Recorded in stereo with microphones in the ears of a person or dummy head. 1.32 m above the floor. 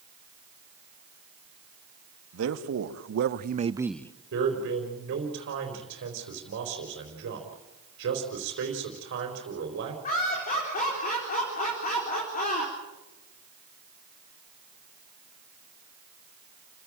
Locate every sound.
2.3 s a man speaking: 85° right, 2 m; by 4.1 s 20° left (ahead or behind), 0.8 m
4.3 s a man speaking: 65° right (ahead or behind), 4 m
10.0 s laughter: 50° left (ahead or behind), 4 m